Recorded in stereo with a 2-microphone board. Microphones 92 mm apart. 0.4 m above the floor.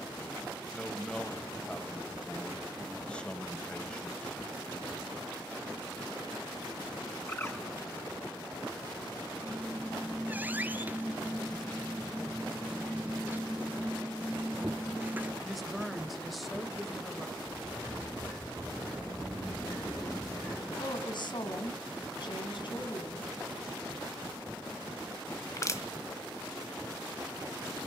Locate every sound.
0.7 s a man speaking: 10° left (ahead or behind), 1.9 m
7.3 s a bird: 30° left (ahead or behind), 2.5 m
9.4 s a squeak: 20° right (ahead or behind), 0.9 m
15.4 s a woman speaking: centre (ahead or behind), 2 m
17.4 s a sliding door: 20° left (ahead or behind), 7.5 m
20.8 s a woman speaking: 55° left (ahead or behind), 3.5 m
25.6 s crushing: 35° left (ahead or behind), 1.6 m